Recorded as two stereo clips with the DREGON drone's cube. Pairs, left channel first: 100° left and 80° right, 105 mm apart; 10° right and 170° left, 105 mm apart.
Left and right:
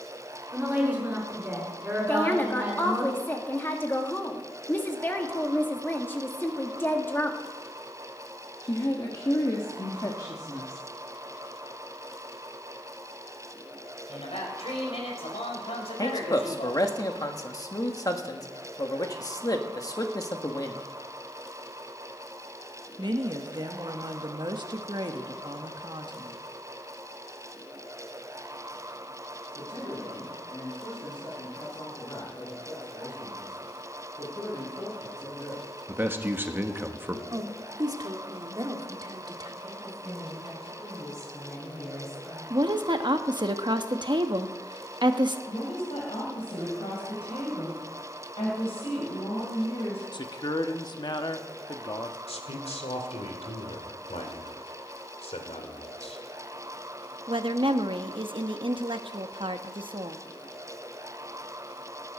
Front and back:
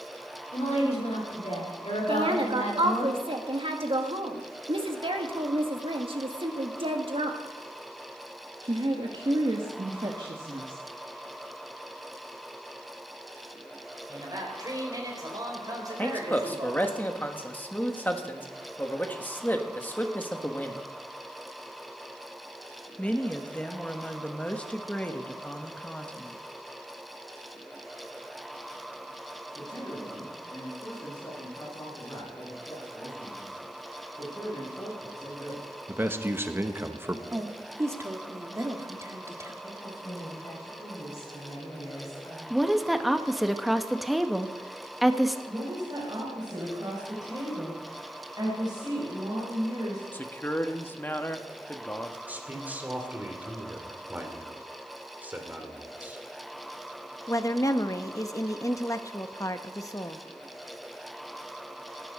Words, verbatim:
When the ladies went up to bed, Diana got awfully sick and had to go home. Missus Barry told Missus Lynn she was simply dead drunk. She had a curious infectiousness. In about three minutes, along comes a Hank's hooves were resting upon some smooth substance over which he slid with the swiftness of the wind. Many of them were among the most degraded upon the continent. The best use of income for... Oh, he's told me a little from time to time. What is that opposite across the table? At this... What is that opposite across the table? At the seat we often use. Securities matter, the God. Speak softly to her, my dear, said Madame X. Whether memory is in the intellectual part of the soul.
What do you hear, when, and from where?
0.5 s a woman speaking: 5° right, 7 m
2.1 s a woman speaking: 165° left, 1.6 m
8.6 s a woman speaking: 145° left, 1.5 m
14.1 s a man speaking: 115° left, 4 m
16.0 s a man speaking: 60° left, 1.4 m
23.0 s a woman speaking: 85° right, 1.3 m
29.6 s a man speaking: 50° left, 7.5 m
35.9 s a man speaking: 135° right, 1.1 m
37.3 s a woman speaking: 130° right, 1.6 m
39.6 s a woman speaking: 15° left, 8 m
42.5 s a woman speaking: 100° right, 1.0 m
45.5 s a woman speaking: 120° left, 3.5 m
50.1 s a man speaking: 60° left, 1.1 m
52.3 s a man speaking: 95° left, 2.5 m
57.3 s a woman speaking: 65° right, 0.8 m